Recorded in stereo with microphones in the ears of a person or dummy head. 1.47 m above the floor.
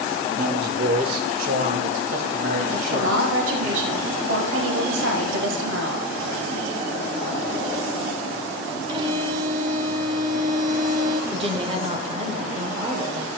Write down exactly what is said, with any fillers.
Now Miz Rose, John, it's customary to show. For all retribution, we're really sorry for this tomorrow. Virginia has all time.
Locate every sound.
0.4 s a man speaking: 60° right (ahead or behind), 0.7 m; by 3.7 s 50° right (ahead or behind), 3 m
2.7 s a woman speaking: 75° right (ahead or behind), 1.7 m
8.9 s a violin: 30° right (ahead or behind), 0.9 m
11.3 s a woman speaking: 35° right (ahead or behind), 1.0 m